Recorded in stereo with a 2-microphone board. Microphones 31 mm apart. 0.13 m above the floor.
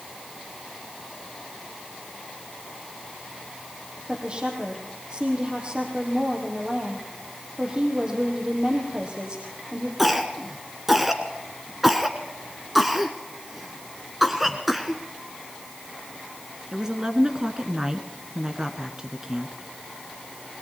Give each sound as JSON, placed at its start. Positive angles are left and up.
{"t": 4.1, "sound": "a woman speaking", "side_deg": -30, "distance_m": 4.0}
{"t": 10.0, "sound": "a cough", "side_deg": -5, "distance_m": 1.2}
{"t": 16.7, "sound": "a woman speaking", "side_deg": -25, "distance_m": 1.4}